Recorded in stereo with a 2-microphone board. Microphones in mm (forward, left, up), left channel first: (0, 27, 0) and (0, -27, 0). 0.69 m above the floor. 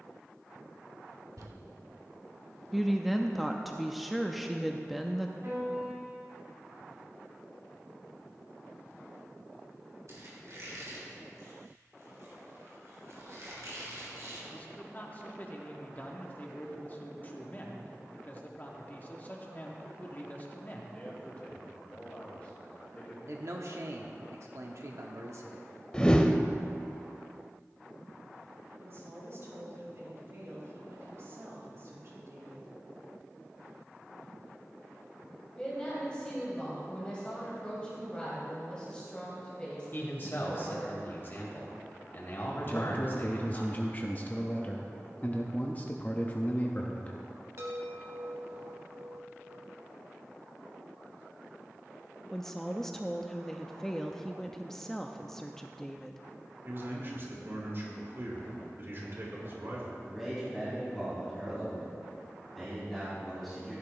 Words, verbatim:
Beauty then thought to be sure she had been the They've no shame, explained Tree Thumber acidly. And Saul was told that if they had failed, he would himself assume to David. We had met in the cedar vault when I saw an approaching rival in Mister Strong's face. He himself set them the example, and they all returned. Doctor obeyed his injunctions to the letter, and at once departed from the neighborhood. When Saul was told how they had failed, he went himself in search of David. He was anxious that Vernon should be cleared, that he should take up his rifle. Rage fed him in Paul and her alone. They had now won the secret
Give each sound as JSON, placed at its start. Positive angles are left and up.
{"t": 1.4, "sound": "crumpling", "side_deg": -80, "distance_m": 1.0}
{"t": 2.7, "sound": "a woman speaking", "side_deg": 0, "distance_m": 0.6}
{"t": 5.4, "sound": "a piano", "side_deg": -60, "distance_m": 4.0}
{"t": 10.1, "sound": "a squeak", "side_deg": -60, "distance_m": 3.5}
{"t": 14.5, "sound": "a man speaking", "side_deg": 35, "distance_m": 1.6}
{"t": 20.9, "sound": "a man speaking", "side_deg": 25, "distance_m": 3.5}
{"t": 23.3, "sound": "a man speaking", "side_deg": -60, "distance_m": 1.0}
{"t": 25.9, "sound": "a whoosh", "side_deg": 20, "distance_m": 0.7}
{"t": 28.8, "sound": "a woman speaking", "side_deg": -55, "distance_m": 4.0}
{"t": 35.5, "sound": "a woman speaking", "side_deg": 20, "distance_m": 3.0}
{"t": 39.9, "sound": "a man speaking", "side_deg": 40, "distance_m": 2.5}
{"t": 42.6, "sound": "a man speaking", "side_deg": 30, "distance_m": 0.8}
{"t": 47.6, "sound": "a chime", "side_deg": -60, "distance_m": 1.9}
{"t": 52.3, "sound": "a woman speaking", "side_deg": 5, "distance_m": 0.5}
{"t": 56.6, "sound": "a man speaking", "side_deg": -45, "distance_m": 2.5}
{"t": 60.0, "sound": "a man speaking", "side_deg": 0, "distance_m": 4.5}